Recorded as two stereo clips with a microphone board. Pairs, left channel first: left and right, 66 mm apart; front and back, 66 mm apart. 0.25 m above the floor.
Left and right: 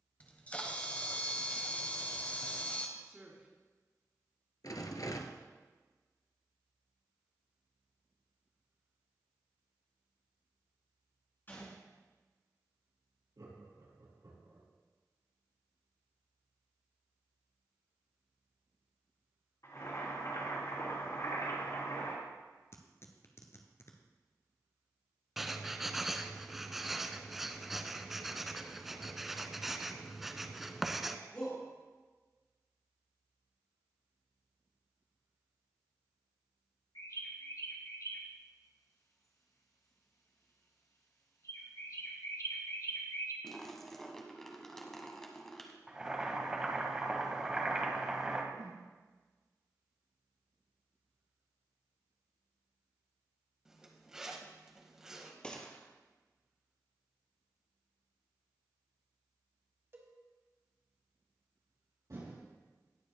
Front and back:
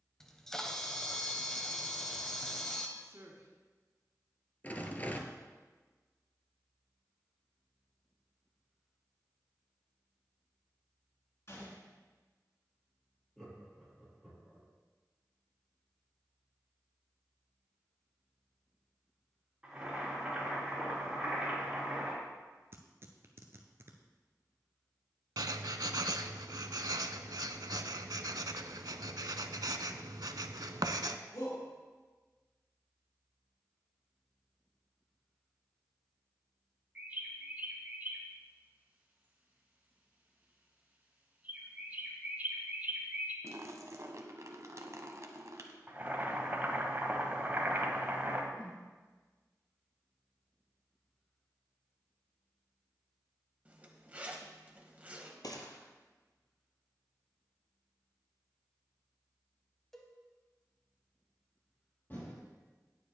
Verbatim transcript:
Hmm.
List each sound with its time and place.
0.2 s a camera shutter: 70° left, 1.0 m
3.0 s a woman speaking: 155° right, 2.5 m
4.6 s a rattle: 65° left, 0.8 m
11.5 s a gunshot: 35° left, 3 m
13.4 s laughter: 80° right, 5 m
19.6 s boiling: 105° left, 3.5 m
22.7 s tearing paper: 135° left, 1.0 m
25.4 s writing: 175° right, 0.5 m
31.3 s a shout: 25° left, 4.5 m
37.0 s a bird: 120° left, 1.5 m
43.4 s a splash: 170° left, 1.1 m
45.9 s boiling: 155° right, 1.3 m
48.5 s a whoosh: 65° right, 1.2 m
53.6 s a zipper: 160° right, 1.2 m
55.4 s a gunshot: 15° left, 1.4 m
59.9 s a cowbell: 80° right, 1.3 m
62.1 s typing on a keyboard: 60° right, 4.5 m